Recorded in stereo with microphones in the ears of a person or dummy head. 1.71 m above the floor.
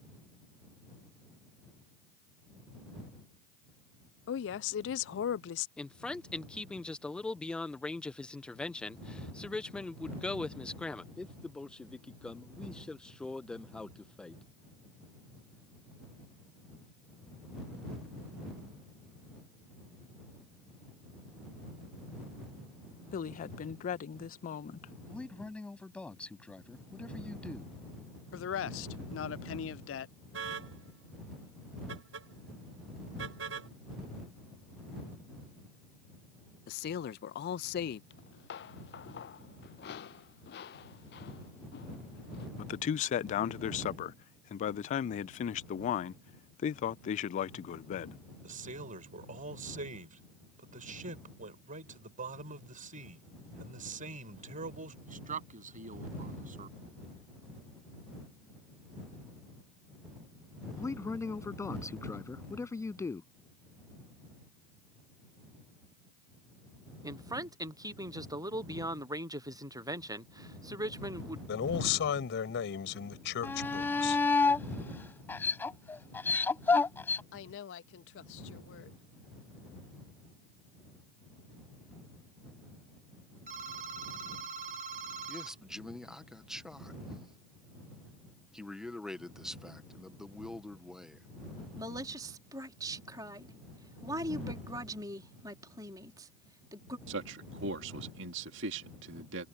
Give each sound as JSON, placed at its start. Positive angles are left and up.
{"t": 4.3, "sound": "a woman speaking", "side_deg": 85}
{"t": 5.8, "sound": "a man speaking", "side_deg": 5}
{"t": 11.2, "sound": "a man speaking", "side_deg": 0}
{"t": 23.1, "sound": "a woman speaking", "side_deg": 55}
{"t": 25.1, "sound": "a man speaking", "side_deg": 5}
{"t": 28.3, "sound": "a man speaking", "side_deg": 80}
{"t": 30.3, "sound": "a car horn", "side_deg": -80}
{"t": 36.7, "sound": "a man speaking", "side_deg": 60}
{"t": 38.1, "sound": "footsteps", "side_deg": 70}
{"t": 42.6, "sound": "a man speaking", "side_deg": 50}
{"t": 48.4, "sound": "a man speaking", "side_deg": -45}
{"t": 55.0, "sound": "a man speaking", "side_deg": -45}
{"t": 60.8, "sound": "a man speaking", "side_deg": 20}
{"t": 67.0, "sound": "a man speaking", "side_deg": -20}
{"t": 71.5, "sound": "a man speaking", "side_deg": 80}
{"t": 73.4, "sound": "a shout", "side_deg": 10}
{"t": 77.3, "sound": "a woman speaking", "side_deg": 80}
{"t": 83.5, "sound": "a phone ringing", "side_deg": -50}
{"t": 85.3, "sound": "a man speaking", "side_deg": -5}
{"t": 91.8, "sound": "a woman speaking", "side_deg": -25}
{"t": 97.1, "sound": "a man speaking", "side_deg": -75}